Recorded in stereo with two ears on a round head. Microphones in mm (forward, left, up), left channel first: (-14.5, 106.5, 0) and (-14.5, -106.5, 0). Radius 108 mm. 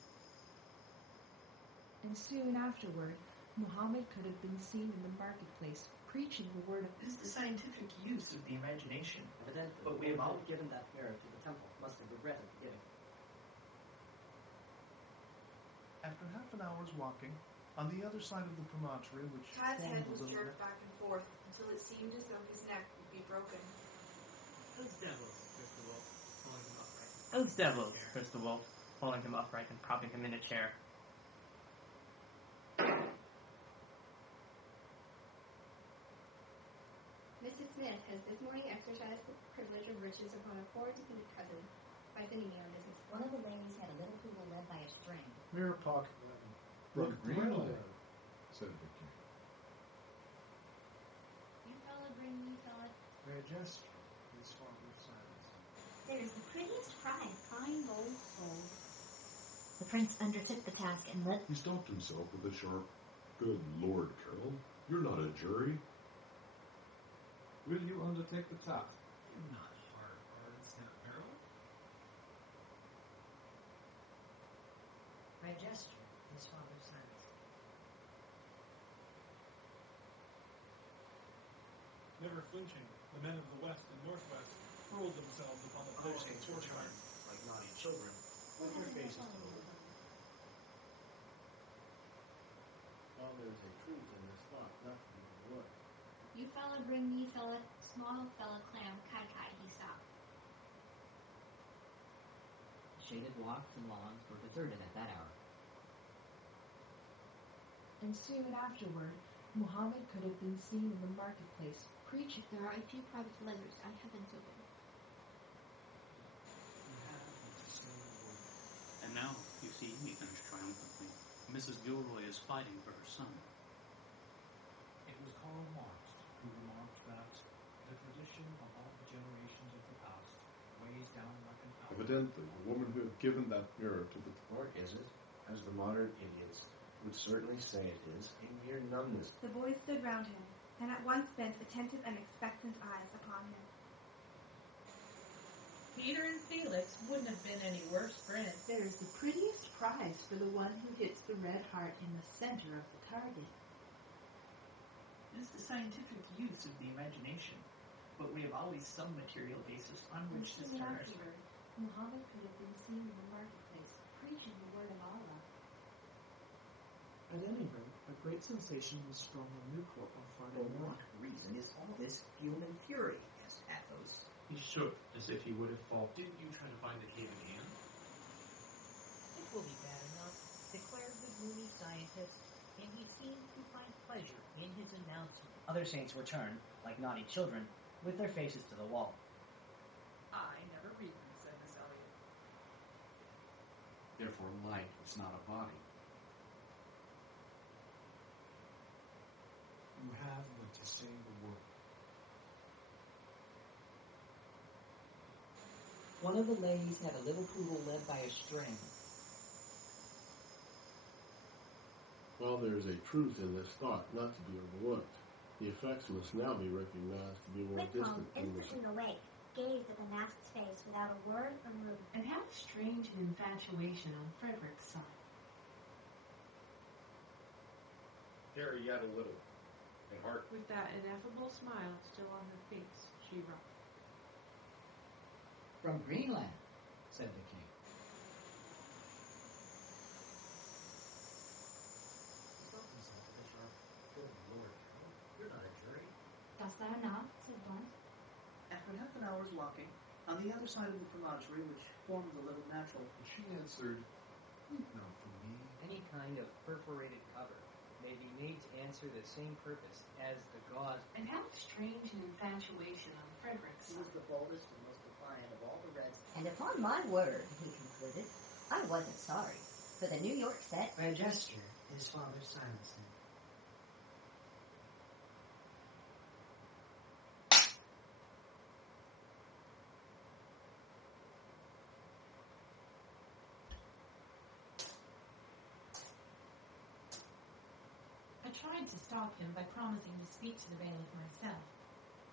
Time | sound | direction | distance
2.0 | a woman speaking | 40° right (ahead or behind) | 0.6 m
7.0 | a man speaking | 60° right (ahead or behind) | 1.9 m
9.4 | a man speaking | 65° right (ahead or behind) | 1.4 m
16.0 | a man speaking | centre (ahead or behind) | 0.5 m
19.5 | a woman speaking | 60° right (ahead or behind) | 2 m
24.7 | a man speaking | 65° right (ahead or behind) | 2 m
27.3 | a man speaking | 5° left (ahead or behind) | 0.6 m
32.8 | an explosion | 35° right (ahead or behind) | 0.6 m
37.4 | a woman speaking | 60° right (ahead or behind) | 1.7 m
43.1 | a woman speaking | 10° right (ahead or behind) | 1.3 m
45.5 | a man speaking | 50° right (ahead or behind) | 0.8 m
47.0 | a man speaking | centre (ahead or behind) | 0.6 m
51.6 | a woman speaking | 75° right (ahead or behind) | 1.5 m
53.2 | a man speaking | 10° right (ahead or behind) | 0.7 m
56.1 | a woman speaking | 50° right (ahead or behind) | 1.4 m
57.4 | a woman speaking | 60° left (ahead or behind) | 0.6 m
59.8 | a woman speaking | 10° right (ahead or behind) | 0.6 m
61.5 | a man speaking | 55° left (ahead or behind) | 0.6 m
67.7 | a man speaking | 25° left (ahead or behind) | 1.5 m
69.2 | a man speaking | 60° right (ahead or behind) | 2.5 m
75.4 | a man speaking | 55° left (ahead or behind) | 0.8 m
82.2 | a man speaking | 50° right (ahead or behind) | 1.5 m
86.0 | a man speaking | 75° right (ahead or behind) | 1.7 m
88.6 | a woman speaking | 70° right (ahead or behind) | 1.8 m
93.2 | a man speaking | 40° right (ahead or behind) | 1.3 m
96.3 | a woman speaking | 75° right (ahead or behind) | 2.0 m
103.0 | a man speaking | 25° right (ahead or behind) | 0.8 m
108.0 | a woman speaking | 25° left (ahead or behind) | 0.7 m
112.5 | a woman speaking | 10° right (ahead or behind) | 0.7 m
116.8 | a man speaking | 20° right (ahead or behind) | 1.5 m
119.0 | a man speaking | 55° left (ahead or behind) | 0.6 m
125.1 | a man speaking | 10° right (ahead or behind) | 1.4 m
131.9 | a man speaking | 40° left (ahead or behind) | 0.5 m
134.5 | a man speaking | 60° right (ahead or behind) | 1.2 m
139.4 | a woman speaking | 20° left (ahead or behind) | 0.7 m
146.0 | a woman speaking | 45° left (ahead or behind) | 1.1 m
148.7 | a woman speaking | 60° right (ahead or behind) | 0.6 m
155.3 | a man speaking | 10° right (ahead or behind) | 1.4 m
160.3 | a woman speaking | 60° right (ahead or behind) | 1.5 m
167.3 | a woman speaking | 55° right (ahead or behind) | 1.4 m
170.5 | a man speaking | 30° right (ahead or behind) | 0.9 m
174.5 | a man speaking | 55° right (ahead or behind) | 1.4 m
176.2 | a man speaking | 75° right (ahead or behind) | 1.7 m
179.3 | a man speaking | 10° left (ahead or behind) | 0.5 m
185.7 | a man speaking | 5° left (ahead or behind) | 0.6 m
190.3 | a woman speaking | 55° right (ahead or behind) | 0.8 m
194.2 | a man speaking | 40° left (ahead or behind) | 0.7 m
200.0 | a man speaking | 40° right (ahead or behind) | 1.2 m
206.2 | a woman speaking | 20° left (ahead or behind) | 1.2 m
212.4 | a man speaking | 20° right (ahead or behind) | 0.6 m
217.8 | a woman speaking | 65° right (ahead or behind) | 1.5 m
222.1 | a woman speaking | 55° right (ahead or behind) | 1.8 m
228.6 | a man speaking | 50° left (ahead or behind) | 0.7 m
230.5 | a woman speaking | 50° right (ahead or behind) | 0.5 m
235.8 | a man speaking | 40° right (ahead or behind) | 1.2 m
242.6 | a man speaking | 55° right (ahead or behind) | 2.5 m
246.6 | a woman speaking | 75° right (ahead or behind) | 1.9 m
248.7 | a man speaking | 40° right (ahead or behind) | 1.2 m
253.2 | a man speaking | 40° left (ahead or behind) | 1.1 m
255.8 | a man speaking | 15° right (ahead or behind) | 0.7 m
261.1 | a woman speaking | 55° right (ahead or behind) | 2 m
263.9 | a man speaking | 45° right (ahead or behind) | 1.2 m
266.3 | a woman speaking | 15° right (ahead or behind) | 0.6 m
271.0 | a man speaking | 80° right | 1.8 m
277.5 | breaking glass | 20° left (ahead or behind) | 0.8 m
283.7 | a dropped coin | 80° right | 1.5 m
288.4 | a woman speaking | 35° right (ahead or behind) | 1.5 m